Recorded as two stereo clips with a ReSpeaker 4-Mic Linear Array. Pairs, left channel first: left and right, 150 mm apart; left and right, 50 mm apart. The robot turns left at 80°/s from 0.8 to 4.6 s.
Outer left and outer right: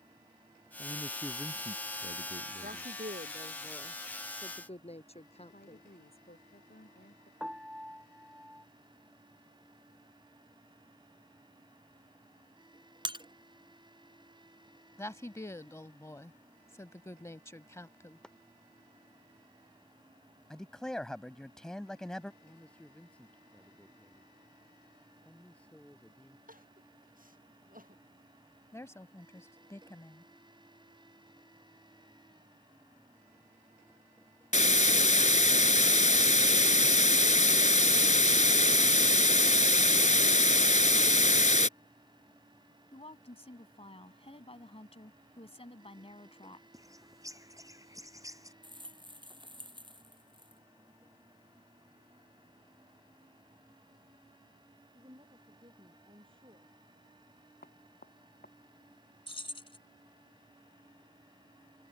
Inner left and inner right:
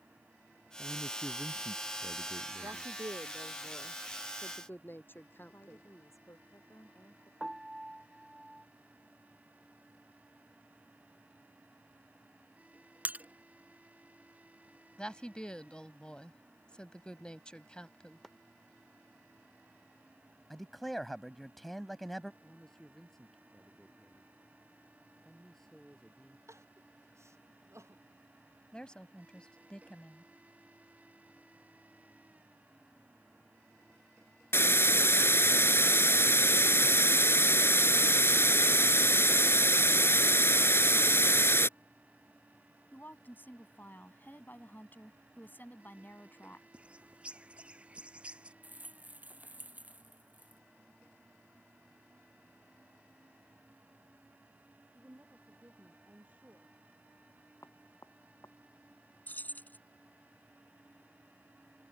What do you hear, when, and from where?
0.8 s a man speaking: 30° left; by 2.9 s 140° right
2.6 s a woman speaking: 60° right; by 5.8 s 140° left
5.5 s a woman speaking: 75° left (ahead or behind)
7.4 s a piano: 5° right (ahead or behind)
13.1 s breaking glass: 30° right (ahead or behind)
15.0 s a woman speaking: 20° left (ahead or behind)
18.2 s chopping: 5° left (ahead or behind)
20.5 s a man speaking: 5° left (ahead or behind)
22.4 s a man speaking: 10° left (ahead or behind)
26.5 s crying: 60° right (ahead or behind)
28.7 s a woman speaking: 15° left (ahead or behind)
34.5 s a hiss: 50° left (ahead or behind)
42.9 s a woman speaking: 40° left (ahead or behind)
46.7 s a bird: 20° right (ahead or behind)
48.6 s a rattle: 30° right (ahead or behind)
55.0 s a woman speaking: 35° right (ahead or behind)
57.6 s knocking: 75° left (ahead or behind)
59.3 s keys jangling: 35° left (ahead or behind)